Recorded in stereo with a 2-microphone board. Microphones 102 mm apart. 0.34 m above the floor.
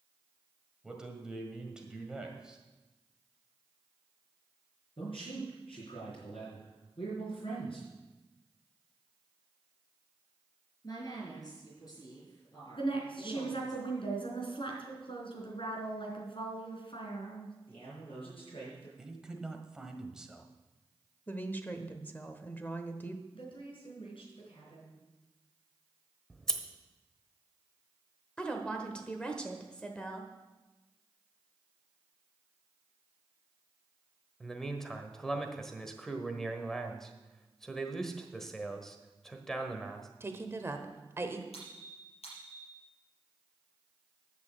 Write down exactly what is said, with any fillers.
What do they mean to do next? Don't shoot, she cried to the lad. We are both friends. My manners, you perceive, are... The next, she was at the windows, and the slats were closed with a rattle like a volley of firearms. The animal knows its trade, and he could not find himself. Levine straightened himself, and drawing a deep... The three soon reached the cabin. I don't want him to be wretched, said Belle. In the meantime, Telemachus and his crew were nearing land, so they loosed the sails, took down the mast. Taking it up, I...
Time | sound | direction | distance
0.8 | a man speaking | 10° right (ahead or behind) | 2 m
5.0 | a man speaking | 60° left (ahead or behind) | 4 m
10.8 | a woman speaking | 40° left (ahead or behind) | 6.5 m
12.8 | a woman speaking | 60° left (ahead or behind) | 3 m
17.7 | a man speaking | 65° left (ahead or behind) | 6 m
19.0 | a man speaking | 5° right (ahead or behind) | 1.4 m
21.3 | a woman speaking | 20° left (ahead or behind) | 0.9 m
23.3 | a woman speaking | 60° left (ahead or behind) | 5 m
26.3 | scissors | 5° left (ahead or behind) | 1.0 m
28.4 | a woman speaking | 10° left (ahead or behind) | 1.2 m
34.4 | a man speaking | 5° left (ahead or behind) | 1.2 m
40.2 | a woman speaking | 25° right (ahead or behind) | 1.1 m
41.5 | a squeak | 80° left | 7 m